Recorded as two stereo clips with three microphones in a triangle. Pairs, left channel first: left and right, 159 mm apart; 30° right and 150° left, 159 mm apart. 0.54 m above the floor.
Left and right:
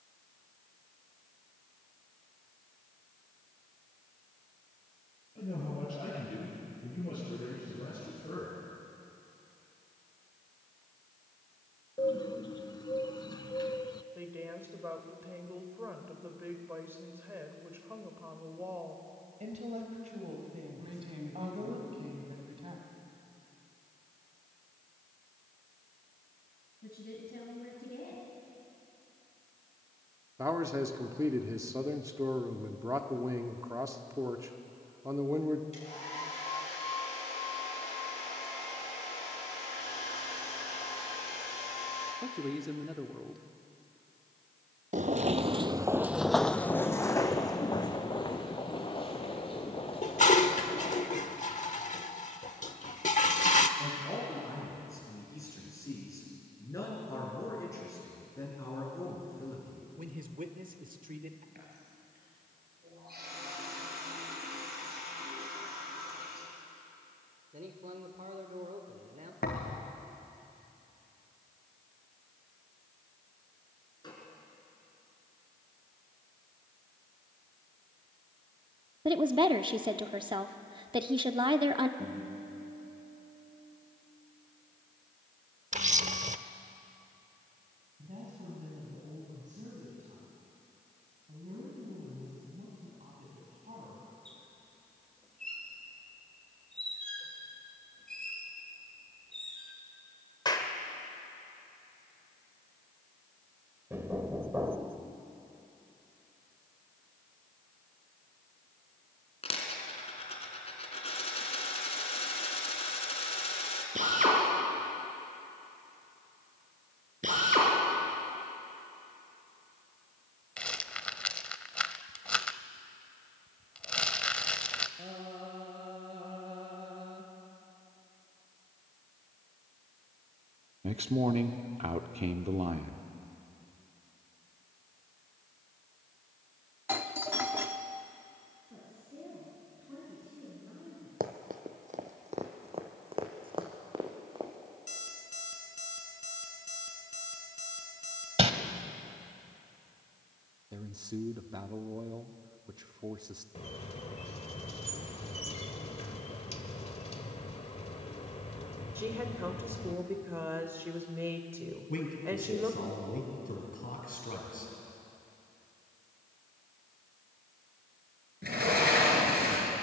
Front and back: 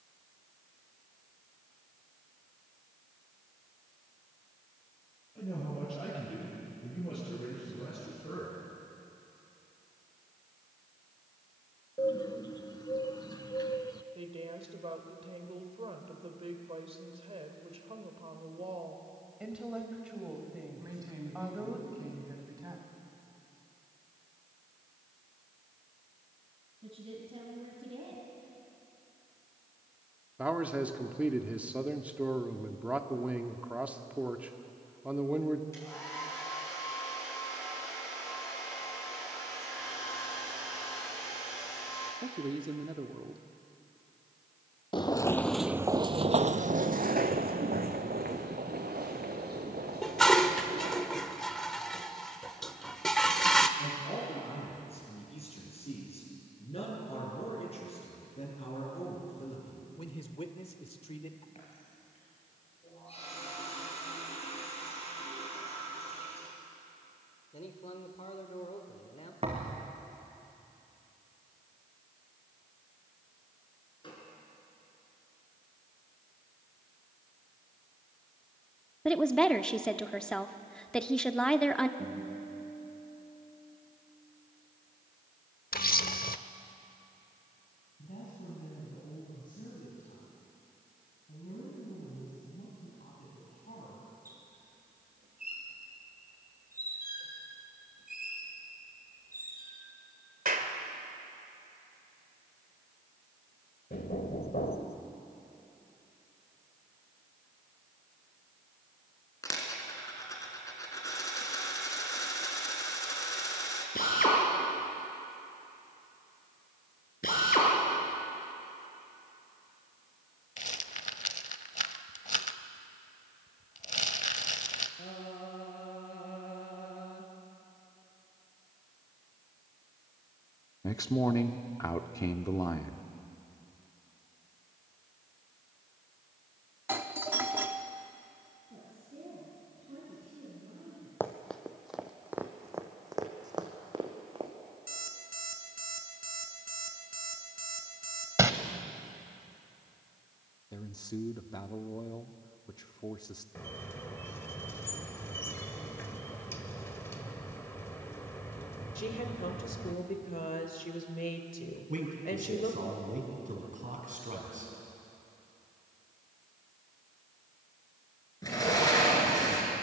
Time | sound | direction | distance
5.3 | a man speaking | 35° left | 8 m
12.0 | a bird | 30° left | 0.9 m
14.2 | a woman speaking | 165° right | 2.5 m
19.4 | a woman speaking | 125° right | 3.5 m
20.8 | a man speaking | 145° right | 4.5 m
26.8 | a woman speaking | 95° left | 4 m
30.4 | a man speaking | 140° right | 1.3 m
35.7 | a hair dryer | 40° left | 6.5 m
42.2 | a man speaking | straight behind | 0.8 m
44.9 | footsteps | 80° right | 0.8 m
50.0 | dishes clattering | 55° left | 1.1 m
53.8 | a man speaking | 20° left | 6.5 m
60.0 | a man speaking | 75° right | 1.6 m
61.5 | a running tap | 80° right | 6 m
67.5 | a man speaking | 65° right | 1.8 m
69.4 | a thud | 100° left | 4 m
74.0 | a gunshot | 25° left | 5 m
79.0 | a woman speaking | 110° right | 0.9 m
82.0 | a guitar | 155° right | 10 m
85.7 | a camera shutter | 50° right | 0.7 m
88.0 | a woman speaking | 55° right | 4.5 m
94.2 | a squeak | 175° left | 4 m
100.5 | a clap | 150° left | 2 m
103.9 | knocking | 15° right | 1.4 m
109.4 | a dropped coin | 40° left | 3 m
114.0 | a drill | 55° right | 4.5 m
120.6 | a rattle | 5° left | 0.8 m
125.0 | singing | 30° right | 3 m
130.8 | a man speaking | 90° right | 0.8 m
136.9 | a doorbell | 150° right | 1.1 m
138.7 | a woman speaking | 160° right | 7 m
141.2 | running footsteps | 105° right | 1.4 m
144.9 | an alarm clock | 130° left | 3 m
148.4 | crumpling | 140° right | 1.2 m
150.7 | a man speaking | 60° right | 0.7 m
153.6 | a squeak | 45° left | 1.5 m
158.9 | a woman speaking | 15° right | 2 m
161.9 | a man speaking | 115° left | 4.5 m
168.4 | a sliding door | 100° right | 5 m